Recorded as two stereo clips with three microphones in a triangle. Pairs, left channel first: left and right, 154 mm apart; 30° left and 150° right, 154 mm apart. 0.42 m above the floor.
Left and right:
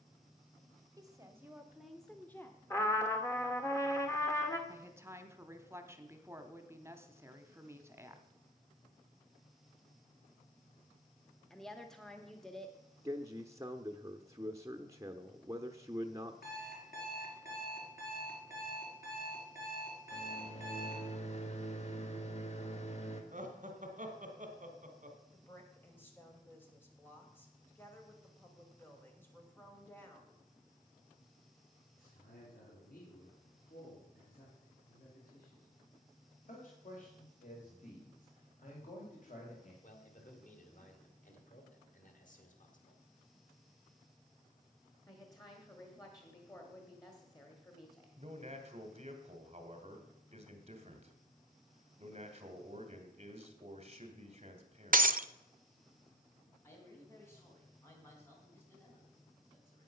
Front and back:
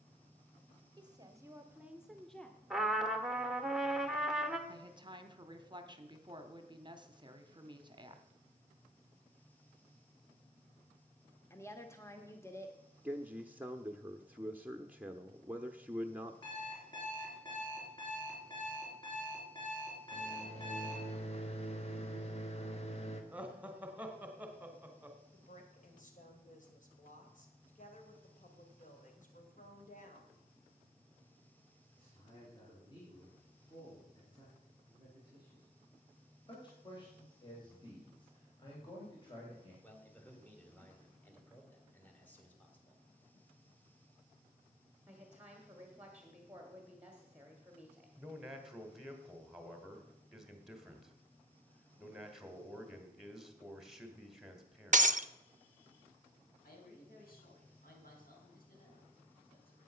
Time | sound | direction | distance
1.0 | a woman speaking | 125° right | 1.1 m
2.7 | a trumpet | 125° left | 1.1 m
4.7 | a woman speaking | 145° right | 1.0 m
11.5 | a woman speaking | 10° left | 0.8 m
13.1 | a man speaking | 90° right | 0.7 m
16.4 | an alarm clock | 90° left | 3.5 m
20.1 | a microwave | 60° left | 1.4 m
23.3 | laughter | 70° right | 1.8 m
25.3 | a woman speaking | 15° left | 2.5 m
32.0 | a man speaking | 90° left | 5 m
36.5 | a man speaking | 85° left | 2.5 m
39.8 | a man speaking | 105° left | 2 m
45.1 | a woman speaking | 135° left | 1.6 m
48.2 | a man speaking | 65° right | 1.9 m
54.9 | breaking glass | 115° right | 0.5 m
56.6 | a man speaking | 15° left | 3.5 m